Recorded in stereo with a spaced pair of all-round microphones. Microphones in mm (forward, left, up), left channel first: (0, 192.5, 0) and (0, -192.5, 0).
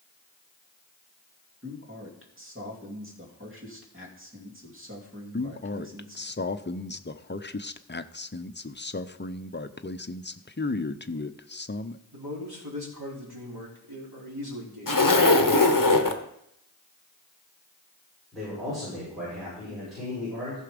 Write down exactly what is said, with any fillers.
True art softens the harshest accents of suffering True by art placing... softens the harshest accents of suffering by placing superior to it some... The motives for this part of the dream work are easily gauged. They were also made quite happy in attaining the art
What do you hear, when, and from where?
1.6 s a man speaking: 30° right (ahead or behind), 2.5 m
5.3 s a man speaking: 30° left (ahead or behind), 0.6 m
12.1 s a man speaking: 75° right (ahead or behind), 3 m
14.9 s a zipper: 55° left (ahead or behind), 0.9 m
18.3 s a man speaking: centre (ahead or behind), 5.5 m